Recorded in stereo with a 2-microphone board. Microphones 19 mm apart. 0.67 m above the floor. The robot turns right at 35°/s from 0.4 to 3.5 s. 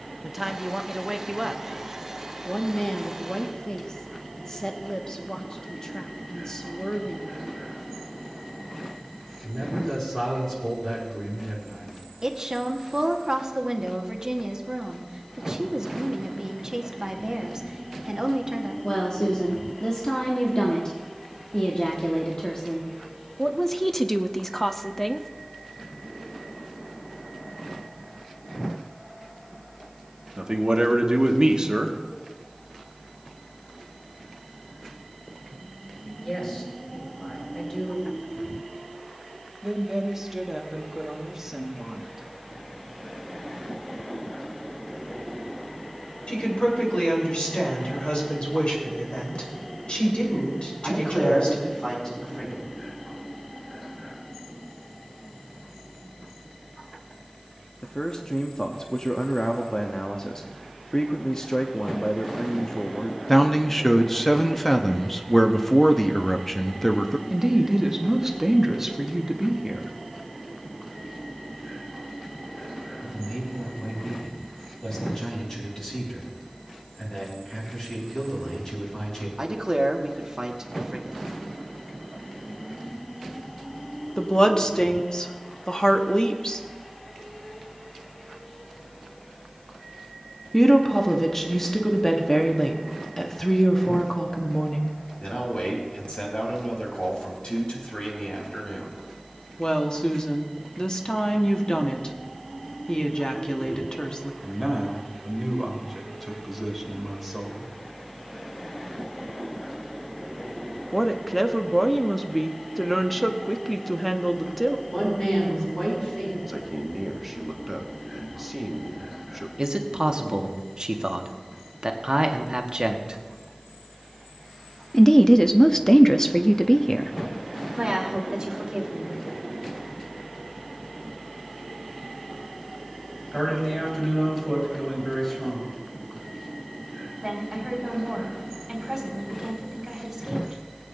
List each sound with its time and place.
0.2 s a man speaking: 10° right (ahead or behind), 0.7 m; by 1.6 s 20° right (ahead or behind), 0.7 m
2.5 s a woman speaking: 65° left, 0.7 m; by 7.7 s 105° left, 0.7 m
9.4 s a man speaking: 15° left (ahead or behind), 4.5 m
12.2 s a woman speaking: 35° right (ahead or behind), 1.0 m
18.8 s a woman speaking: 50° left (ahead or behind), 1.2 m
23.4 s a woman speaking: 15° left (ahead or behind), 0.5 m
30.4 s a man speaking: 45° right (ahead or behind), 1.0 m
36.2 s a woman speaking: 40° left (ahead or behind), 4 m
39.6 s a woman speaking: 20° right (ahead or behind), 1.2 m
46.3 s a woman speaking: 75° left (ahead or behind), 3 m
50.8 s a man speaking: 35° left (ahead or behind), 5 m
57.8 s a man speaking: 35° left (ahead or behind), 0.7 m
63.3 s a man speaking: 15° left (ahead or behind), 0.7 m
67.3 s a woman speaking: 20° right (ahead or behind), 1.0 m
73.0 s a man speaking: 30° left (ahead or behind), 5.5 m
79.4 s a man speaking: 30° right (ahead or behind), 1.3 m
84.2 s a woman speaking: 40° left (ahead or behind), 0.8 m
90.5 s a woman speaking: 20° left (ahead or behind), 0.9 m
95.2 s a man speaking: 80° left, 3.5 m
99.6 s a woman speaking: 45° left (ahead or behind), 1.0 m
104.4 s a man speaking: 5° left (ahead or behind), 2.5 m
110.9 s a woman speaking: 5° left (ahead or behind), 0.7 m
114.9 s a woman speaking: 40° left (ahead or behind), 4.5 m
116.4 s a man speaking: 5° right (ahead or behind), 1.1 m
119.6 s a man speaking: 45° right (ahead or behind), 1.0 m
124.9 s a woman speaking: 30° left (ahead or behind), 0.6 m
127.8 s a woman speaking: 45° right (ahead or behind), 2.5 m
133.3 s a man speaking: 20° left (ahead or behind), 4.5 m
137.2 s a woman speaking: 20° right (ahead or behind), 3.5 m